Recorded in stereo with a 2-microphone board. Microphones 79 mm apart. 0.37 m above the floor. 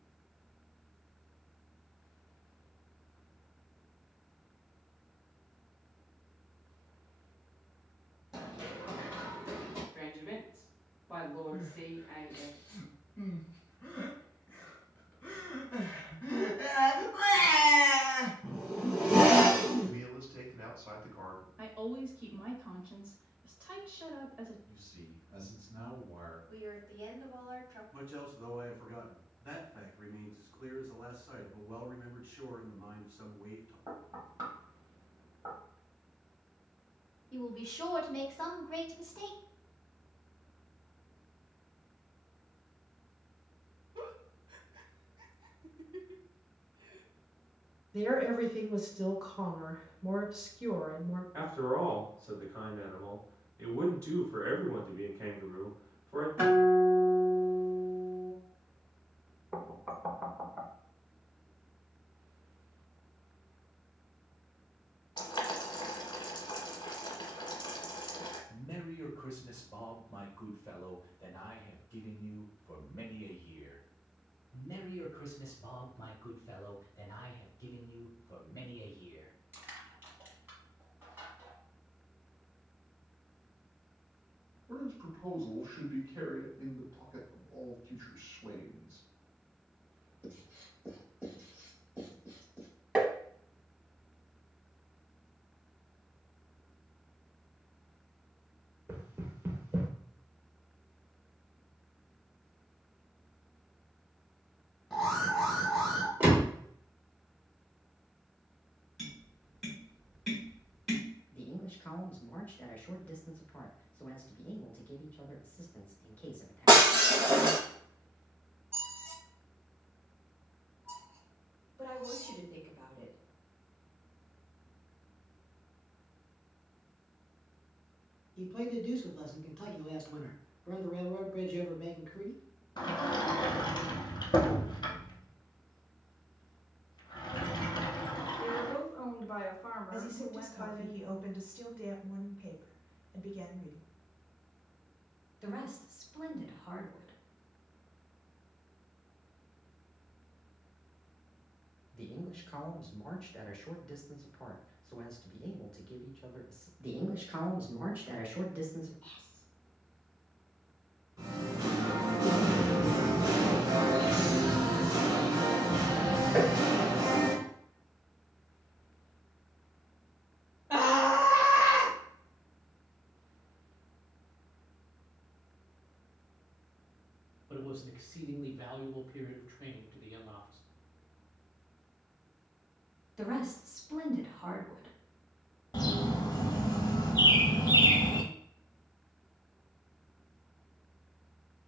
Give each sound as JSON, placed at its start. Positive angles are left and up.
{"t": 8.3, "sound": "running footsteps", "side_deg": -5, "distance_m": 1.1}
{"t": 9.9, "sound": "a woman speaking", "side_deg": -10, "distance_m": 1.1}
{"t": 11.5, "sound": "crying", "side_deg": 20, "distance_m": 1.2}
{"t": 18.4, "sound": "a zipper", "side_deg": -10, "distance_m": 1.1}
{"t": 19.8, "sound": "a man speaking", "side_deg": -20, "distance_m": 1.8}
{"t": 21.6, "sound": "a woman speaking", "side_deg": -20, "distance_m": 1.2}
{"t": 24.7, "sound": "a man speaking", "side_deg": -40, "distance_m": 1.8}
{"t": 26.5, "sound": "a woman speaking", "side_deg": -45, "distance_m": 1.9}
{"t": 27.9, "sound": "a man speaking", "side_deg": -25, "distance_m": 2.0}
{"t": 33.9, "sound": "knocking", "side_deg": -45, "distance_m": 1.2}
{"t": 37.3, "sound": "a woman speaking", "side_deg": 10, "distance_m": 1.1}
{"t": 44.0, "sound": "a giggle", "side_deg": -90, "distance_m": 0.5}
{"t": 47.9, "sound": "a woman speaking", "side_deg": -5, "distance_m": 0.8}
{"t": 51.3, "sound": "a man speaking", "side_deg": -35, "distance_m": 2.0}
{"t": 56.4, "sound": "a guitar", "side_deg": -25, "distance_m": 1.3}
{"t": 59.5, "sound": "knocking", "side_deg": -5, "distance_m": 0.5}
{"t": 65.2, "sound": "boiling", "side_deg": 80, "distance_m": 1.0}
{"t": 68.5, "sound": "a man speaking", "side_deg": 20, "distance_m": 1.5}
{"t": 74.5, "sound": "a man speaking", "side_deg": 40, "distance_m": 1.2}
{"t": 79.5, "sound": "crushing", "side_deg": -25, "distance_m": 1.2}
{"t": 84.7, "sound": "a man speaking", "side_deg": -25, "distance_m": 1.4}
{"t": 90.2, "sound": "writing", "side_deg": -20, "distance_m": 1.6}
{"t": 93.0, "sound": "tapping", "side_deg": -10, "distance_m": 0.6}
{"t": 98.9, "sound": "knocking", "side_deg": -30, "distance_m": 0.6}
{"t": 104.9, "sound": "an alarm", "side_deg": -5, "distance_m": 1.0}
{"t": 106.2, "sound": "a door slam", "side_deg": -20, "distance_m": 0.8}
{"t": 109.0, "sound": "tapping", "side_deg": 0, "distance_m": 1.5}
{"t": 111.3, "sound": "a man speaking", "side_deg": 20, "distance_m": 0.9}
{"t": 116.7, "sound": "breaking glass", "side_deg": -65, "distance_m": 1.4}
{"t": 118.7, "sound": "a squeak", "side_deg": -30, "distance_m": 0.8}
{"t": 121.8, "sound": "a woman speaking", "side_deg": -30, "distance_m": 1.7}
{"t": 128.4, "sound": "a man speaking", "side_deg": 10, "distance_m": 1.0}
{"t": 132.8, "sound": "a sliding door", "side_deg": 80, "distance_m": 0.8}
{"t": 138.4, "sound": "a woman speaking", "side_deg": 0, "distance_m": 0.9}
{"t": 139.9, "sound": "a woman speaking", "side_deg": -20, "distance_m": 0.9}
{"t": 145.4, "sound": "a woman speaking", "side_deg": -5, "distance_m": 1.4}
{"t": 151.9, "sound": "a man speaking", "side_deg": 10, "distance_m": 0.8}
{"t": 156.8, "sound": "a man speaking", "side_deg": -20, "distance_m": 0.9}
{"t": 159.0, "sound": "whispering", "side_deg": 15, "distance_m": 0.8}
{"t": 161.2, "sound": "singing", "side_deg": -50, "distance_m": 1.2}
{"t": 166.3, "sound": "tapping", "side_deg": -5, "distance_m": 1.1}
{"t": 170.7, "sound": "a scream", "side_deg": -25, "distance_m": 1.1}
{"t": 177.5, "sound": "a man speaking", "side_deg": -30, "distance_m": 1.8}
{"t": 183.2, "sound": "a woman speaking", "side_deg": -5, "distance_m": 1.5}
{"t": 185.7, "sound": "a bird", "side_deg": 65, "distance_m": 0.7}